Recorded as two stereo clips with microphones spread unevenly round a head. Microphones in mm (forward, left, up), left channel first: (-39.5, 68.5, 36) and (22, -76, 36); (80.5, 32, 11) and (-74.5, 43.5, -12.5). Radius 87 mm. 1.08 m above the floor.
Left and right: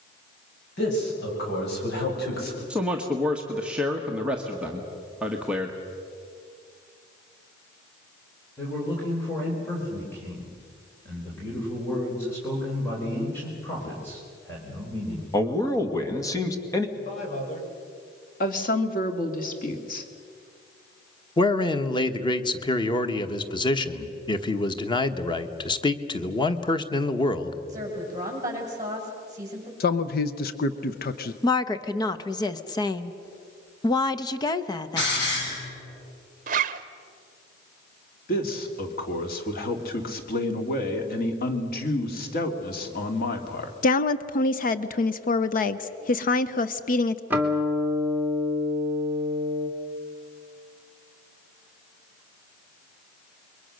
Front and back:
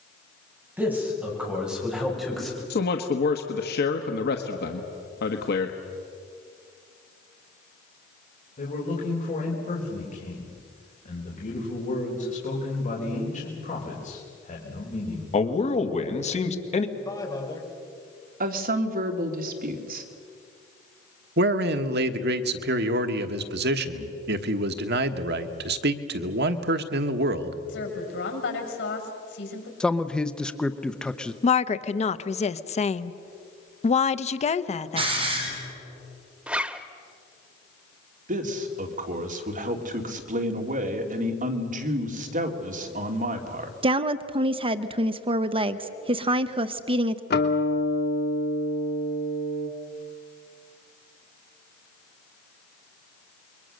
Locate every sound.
0.8 s a man speaking: 100° left, 8.5 m; by 2.6 s 85° left, 6.5 m
2.7 s a man speaking: 15° left, 1.3 m
8.6 s a man speaking: 35° left, 4.5 m
15.3 s a man speaking: 45° left, 2 m
17.0 s a man speaking: 65° left, 5.5 m
18.4 s a woman speaking: 150° left, 2.5 m
21.4 s a man speaking: 175° left, 1.3 m
27.7 s a woman speaking: 5° left, 7 m
29.8 s a man speaking: 85° left, 0.8 m
31.4 s a woman speaking: 45° left, 0.8 m
35.0 s a hiss: 120° left, 6.5 m
36.5 s a zipper: 95° right, 0.7 m
38.3 s a man speaking: 140° left, 2.5 m
43.8 s a woman speaking: 135° left, 0.7 m
47.3 s a guitar: 15° left, 3 m